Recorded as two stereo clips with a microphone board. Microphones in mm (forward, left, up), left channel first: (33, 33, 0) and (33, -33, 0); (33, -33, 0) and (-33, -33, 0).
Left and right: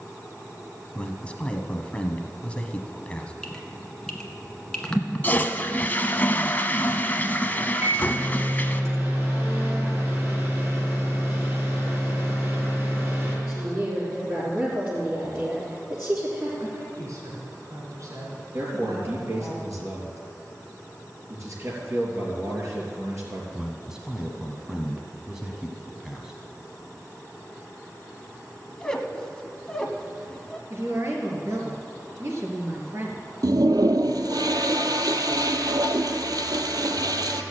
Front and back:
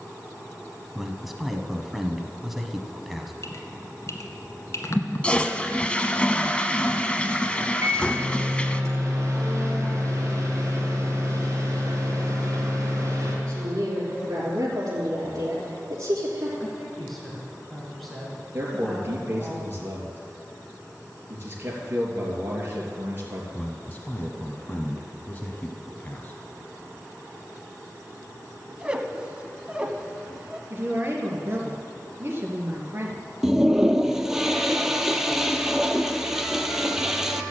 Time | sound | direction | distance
0.9 | a man speaking | 100° left | 1.0 m
3.4 | dripping | 15° left | 1.3 m
5.2 | a toilet flushing | 55° left | 0.6 m
7.8 | a microwave | 140° right | 3.5 m
13.5 | a woman speaking | 140° right | 3.5 m
16.6 | a woman speaking | 85° right | 3 m
18.5 | a man speaking | 125° right | 4 m
23.5 | a man speaking | 20° right | 1.1 m
28.7 | a squeak | 145° left | 0.9 m
30.7 | a woman speaking | 130° right | 2.5 m
33.4 | a toilet flushing | 95° right | 0.8 m